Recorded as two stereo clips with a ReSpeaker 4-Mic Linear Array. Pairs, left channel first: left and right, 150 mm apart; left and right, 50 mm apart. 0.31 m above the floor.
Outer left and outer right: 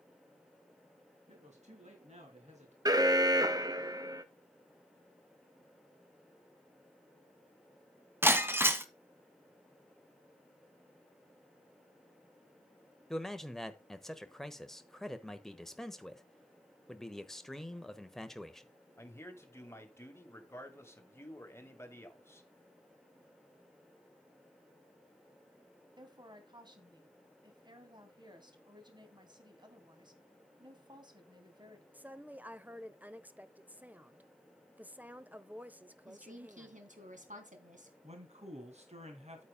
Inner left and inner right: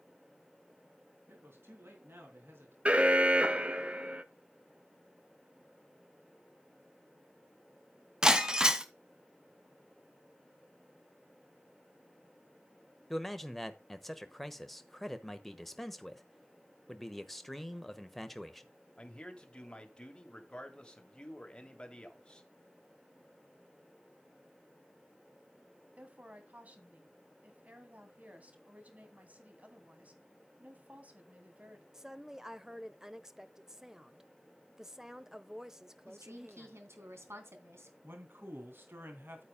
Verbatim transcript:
To imagine that, at such a crisis, credit might be dispensed with, would be the extreme of infatuation. I'm here to do my duty regardless of you or anybody else. Therefore I caution thee, if e'er thou hearest originate my city otherwise, no falsehood may be verified. Suddenly I heard an unexpected sound, the sound of voices close at hand. His dream keyed him to a responsiveness. One cool, stir and half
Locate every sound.
1.3 s a man speaking: 50° right (ahead or behind), 4.5 m
2.9 s an alarm: 25° right (ahead or behind), 0.9 m
8.2 s breaking glass: 15° right (ahead or behind), 1.2 m
13.1 s a man speaking: 5° left (ahead or behind), 1.1 m
19.0 s a man speaking: 15° left (ahead or behind), 2 m
26.0 s a woman speaking: 30° right (ahead or behind), 2.5 m
31.9 s a woman speaking: 10° right (ahead or behind), 0.8 m
36.1 s a woman speaking: 55° right (ahead or behind), 2.5 m
38.0 s a man speaking: 45° right (ahead or behind), 2 m